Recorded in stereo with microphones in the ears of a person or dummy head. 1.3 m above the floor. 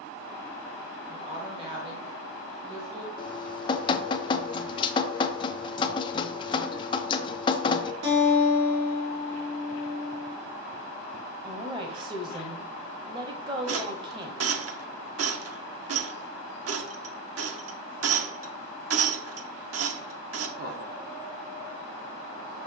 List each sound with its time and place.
1.1 s a woman speaking: 35° right (ahead or behind), 1.4 m
3.2 s dripping: 30° left (ahead or behind), 0.6 m
8.0 s a guitar: 80° right, 3 m
11.4 s a woman speaking: 20° right (ahead or behind), 0.7 m
13.7 s a rattle: 70° right (ahead or behind), 0.7 m
20.6 s laughter: 55° right (ahead or behind), 0.7 m